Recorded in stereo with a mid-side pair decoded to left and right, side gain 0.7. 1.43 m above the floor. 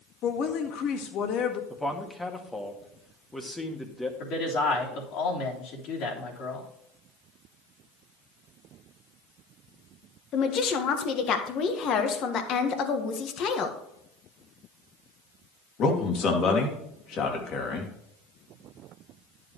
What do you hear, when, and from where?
0.2 s a woman speaking: 50° left, 1.8 m
1.7 s a man speaking: 10° left, 1.7 m
4.2 s a man speaking: 60° left, 3.5 m
10.3 s a woman speaking: 50° left, 1.6 m
15.8 s a man speaking: 45° left, 2.5 m